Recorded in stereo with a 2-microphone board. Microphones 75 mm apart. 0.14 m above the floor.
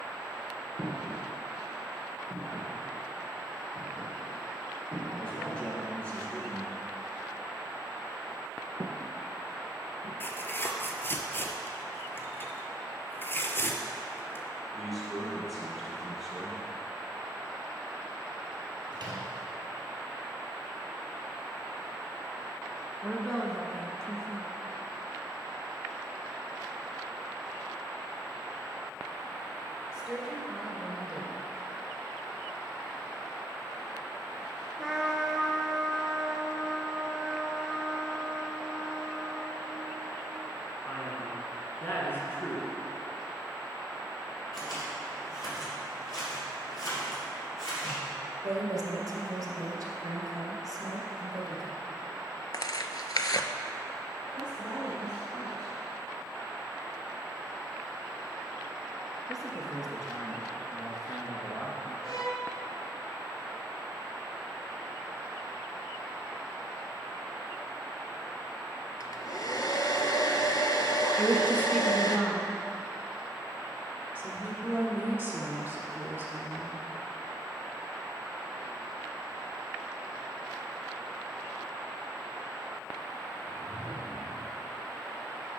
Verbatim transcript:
That is true. Billy was nineteen years of age, green color, smart, and good-looking. What's Violet in college? This is the first time I've found out a lot. I wish to speak of the dawn. Some people are need sooner, supporters for me.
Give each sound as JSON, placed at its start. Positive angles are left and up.
{"t": 0.8, "sound": "footsteps", "side_deg": 5, "distance_m": 2.0}
{"t": 5.2, "sound": "a man speaking", "side_deg": 15, "distance_m": 2.5}
{"t": 8.8, "sound": "footsteps", "side_deg": -40, "distance_m": 0.6}
{"t": 10.2, "sound": "tearing paper", "side_deg": 30, "distance_m": 0.8}
{"t": 14.7, "sound": "a man speaking", "side_deg": -5, "distance_m": 3.5}
{"t": 18.9, "sound": "a microwave", "side_deg": -70, "distance_m": 2.5}
{"t": 23.0, "sound": "a woman speaking", "side_deg": 5, "distance_m": 1.2}
{"t": 29.9, "sound": "a woman speaking", "side_deg": 0, "distance_m": 1.2}
{"t": 34.8, "sound": "a trumpet", "side_deg": -5, "distance_m": 0.8}
{"t": 40.8, "sound": "a man speaking", "side_deg": 30, "distance_m": 2.0}
{"t": 44.5, "sound": "scissors", "side_deg": 60, "distance_m": 3.0}
{"t": 48.4, "sound": "a woman speaking", "side_deg": -50, "distance_m": 1.9}
{"t": 52.5, "sound": "tearing paper", "side_deg": 60, "distance_m": 0.5}
{"t": 54.3, "sound": "a woman speaking", "side_deg": -55, "distance_m": 3.0}
{"t": 59.3, "sound": "a man speaking", "side_deg": 55, "distance_m": 1.7}
{"t": 62.0, "sound": "a violin", "side_deg": 65, "distance_m": 0.9}
{"t": 69.0, "sound": "a hair dryer", "side_deg": 55, "distance_m": 0.7}
{"t": 71.2, "sound": "a woman speaking", "side_deg": 20, "distance_m": 1.3}
{"t": 74.2, "sound": "a woman speaking", "side_deg": -20, "distance_m": 1.2}
{"t": 83.4, "sound": "a whoosh", "side_deg": 15, "distance_m": 3.0}